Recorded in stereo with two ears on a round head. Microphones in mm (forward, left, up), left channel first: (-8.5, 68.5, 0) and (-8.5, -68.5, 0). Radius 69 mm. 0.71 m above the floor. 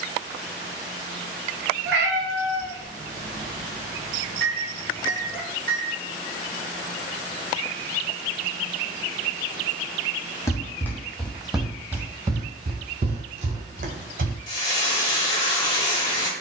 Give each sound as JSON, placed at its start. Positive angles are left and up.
{"t": 1.9, "sound": "a cat meowing", "side_deg": -85, "distance_m": 1.0}
{"t": 4.4, "sound": "a microwave", "side_deg": 15, "distance_m": 1.1}
{"t": 10.5, "sound": "running footsteps", "side_deg": 20, "distance_m": 1.3}
{"t": 14.5, "sound": "frying", "side_deg": 25, "distance_m": 0.8}